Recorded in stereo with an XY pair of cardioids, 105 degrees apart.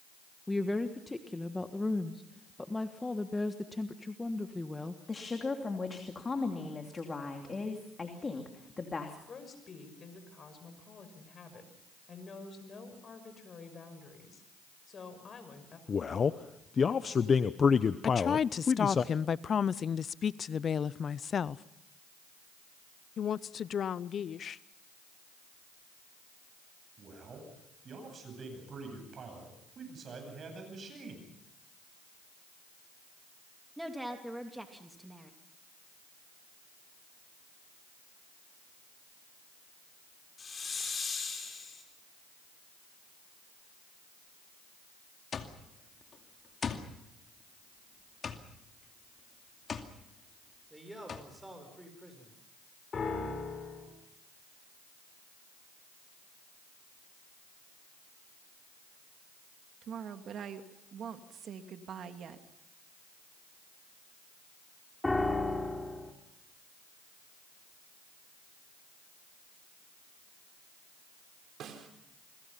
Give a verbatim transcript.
We are very particular about the rooms, but my father bears the temperature wonderfully well. The sugar from which the common name is derived is, I think, the best. Roast beef is a cosmopolitan habit and knows no arbitrary boundaries. So I went up. Well, the officer being a pretty good pilot, I tried to stop decided- him by promising to speak to the bailiff myself. He wants to drown Guiche. Well, the officer being a pretty good pilot, we decided to have that machine. No doubt there were objections to marriage. They yelled when they saw the three prisoners. Tomorrow, but I won't say goodbye yet.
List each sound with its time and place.
0.5 s a woman speaking: 15° left, 1.4 m
5.1 s a woman speaking: 25° left, 3 m
9.3 s a woman speaking: 40° left, 6 m
15.9 s a man speaking: 40° left, 0.8 m
18.0 s a woman speaking: 45° left, 0.6 m
23.2 s a woman speaking: 50° left, 0.7 m
27.0 s a man speaking: 45° right, 9.5 m
33.8 s a woman speaking: 5° right, 3 m
40.4 s a hiss: 35° left, 5.5 m
45.3 s an alarm clock: 45° left, 2.5 m
50.7 s a man speaking: 10° right, 7.5 m
52.9 s a piano: 40° left, 7 m
59.8 s a woman speaking: 60° right, 2.5 m
65.0 s a piano: 10° left, 3 m
71.6 s a snare drum: 65° right, 3.5 m